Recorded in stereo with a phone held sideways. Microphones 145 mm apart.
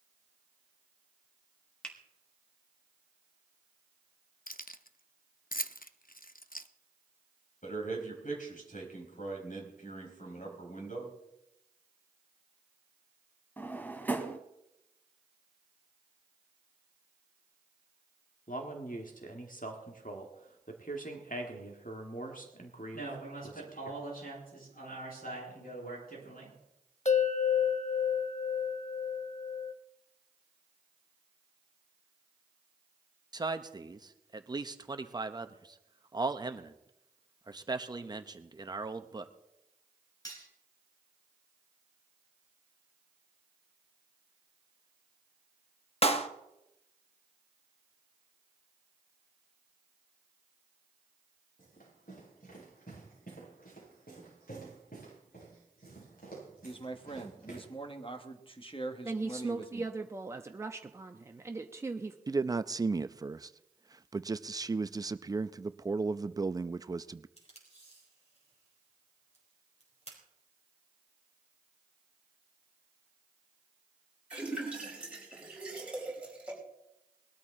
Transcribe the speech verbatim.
Better have your pictures taken, cried Ned, peering from an upper window. Long unused to any self-control, the piercing agony of her remorse and grief. No, we must put all the chances on our side and go to work differently. Besides these, at least twenty-five others, all eminent, are specially mentioned in our old book. He's my friend. This morning offered to share his money with me. Then he smoked the other bowl as it rushed upon him, and it too he... She did not see me at first, but just as she was disappearing through the portal of the building which was to be...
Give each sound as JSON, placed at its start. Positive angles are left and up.
{"t": 1.8, "sound": "a finger snap", "side_deg": 5, "distance_m": 2.5}
{"t": 4.5, "sound": "keys jangling", "side_deg": 80, "distance_m": 0.7}
{"t": 7.6, "sound": "a man speaking", "side_deg": 65, "distance_m": 4.5}
{"t": 13.6, "sound": "a drawer", "side_deg": 10, "distance_m": 1.3}
{"t": 18.5, "sound": "a man speaking", "side_deg": 70, "distance_m": 1.7}
{"t": 22.9, "sound": "a man speaking", "side_deg": 80, "distance_m": 10.0}
{"t": 27.1, "sound": "a bell", "side_deg": 50, "distance_m": 0.8}
{"t": 33.3, "sound": "a man speaking", "side_deg": -30, "distance_m": 0.8}
{"t": 40.2, "sound": "cutlery clinking", "side_deg": 25, "distance_m": 3.0}
{"t": 46.0, "sound": "a clap", "side_deg": 45, "distance_m": 1.0}
{"t": 51.6, "sound": "running footsteps", "side_deg": 75, "distance_m": 9.5}
{"t": 56.6, "sound": "a man speaking", "side_deg": 40, "distance_m": 1.4}
{"t": 59.0, "sound": "a woman speaking", "side_deg": -20, "distance_m": 0.8}
{"t": 62.3, "sound": "a man speaking", "side_deg": -25, "distance_m": 0.5}
{"t": 67.4, "sound": "tape being pulled", "side_deg": 45, "distance_m": 4.0}
{"t": 74.3, "sound": "a splash", "side_deg": -10, "distance_m": 5.5}